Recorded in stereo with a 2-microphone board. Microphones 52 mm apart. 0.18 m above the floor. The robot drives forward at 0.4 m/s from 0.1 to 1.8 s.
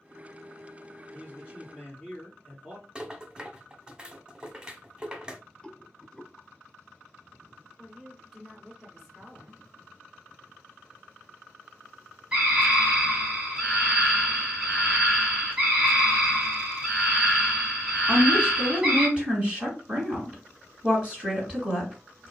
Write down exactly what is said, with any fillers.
He's the chief man here at Hawk. Well, you do not look like a scholar. On which the little man turned sharp round, walked straight up to Gluck,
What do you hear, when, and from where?
1.1 s a man speaking: 30° left (ahead or behind), 2 m; by 2.9 s 25° left (ahead or behind), 2.5 m
3.0 s a rattle: 15° right (ahead or behind), 0.5 m
5.6 s a rattle: 15° left (ahead or behind), 0.6 m
7.8 s a woman speaking: 5° right (ahead or behind), 2 m
12.3 s a scream: 20° right (ahead or behind), 1.0 m
18.1 s a woman speaking: 20° right (ahead or behind), 1.6 m